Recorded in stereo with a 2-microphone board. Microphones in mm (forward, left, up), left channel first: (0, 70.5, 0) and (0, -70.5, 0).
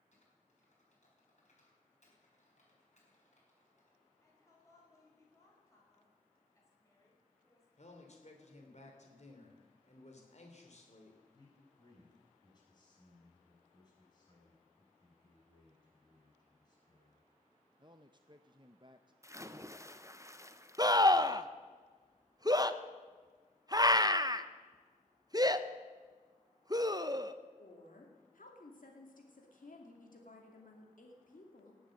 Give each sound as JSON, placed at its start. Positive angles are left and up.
{"t": 0.1, "sound": "typing on a keyboard", "side_deg": 55, "distance_m": 4.5}
{"t": 4.2, "sound": "a woman speaking", "side_deg": 20, "distance_m": 4.5}
{"t": 7.8, "sound": "a man speaking", "side_deg": 55, "distance_m": 3.0}
{"t": 11.3, "sound": "a man speaking", "side_deg": 30, "distance_m": 8.0}
{"t": 17.8, "sound": "a man speaking", "side_deg": -35, "distance_m": 0.5}
{"t": 19.2, "sound": "a splash", "side_deg": -20, "distance_m": 0.6}
{"t": 20.8, "sound": "a scream", "side_deg": -25, "distance_m": 0.7}
{"t": 27.6, "sound": "a woman speaking", "side_deg": 75, "distance_m": 2.5}